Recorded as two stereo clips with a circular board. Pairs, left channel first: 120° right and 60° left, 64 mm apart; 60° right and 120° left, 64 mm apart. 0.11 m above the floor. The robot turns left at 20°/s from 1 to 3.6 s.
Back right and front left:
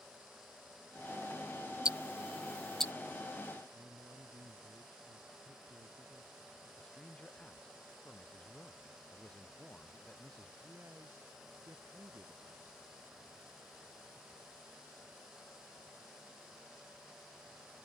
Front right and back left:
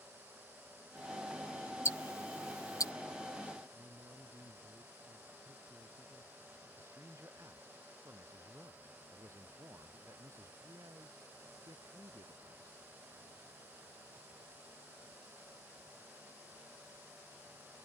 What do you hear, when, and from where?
1.9 s ticking: 15° right; by 2.9 s 40° right
3.7 s a man speaking: 85° left
6.8 s a man speaking: 165° left
10.6 s a man speaking: 105° left